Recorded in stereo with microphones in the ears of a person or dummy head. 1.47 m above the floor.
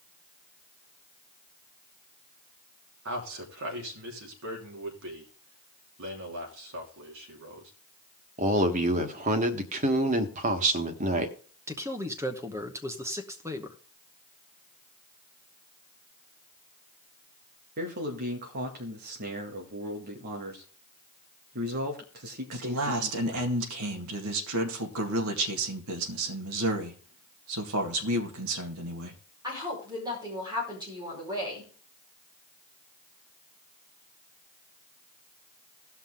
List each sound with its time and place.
3.0 s a man speaking: 70° right (ahead or behind), 2.5 m
8.4 s a man speaking: 40° right (ahead or behind), 1.3 m
11.7 s a man speaking: 15° right (ahead or behind), 0.9 m
17.8 s a man speaking: 50° right (ahead or behind), 2 m
22.5 s a man speaking: 75° right (ahead or behind), 1.9 m
29.4 s a woman speaking: 20° right (ahead or behind), 4.5 m